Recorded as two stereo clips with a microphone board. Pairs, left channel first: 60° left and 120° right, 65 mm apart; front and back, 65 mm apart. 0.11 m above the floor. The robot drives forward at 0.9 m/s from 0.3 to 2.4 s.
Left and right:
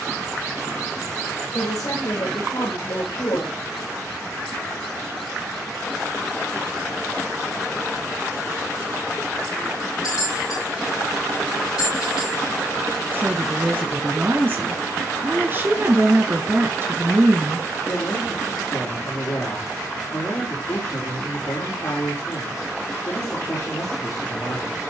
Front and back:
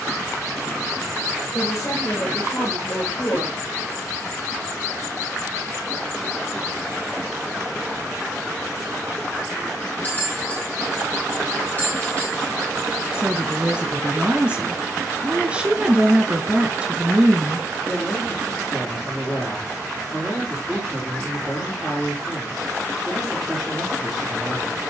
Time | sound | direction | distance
1.5 | a woman speaking | 45° left | 9.5 m
10.0 | a bell | 65° left | 6 m
13.1 | a woman speaking | 125° right | 1.4 m
17.9 | a man speaking | 85° left | 5.5 m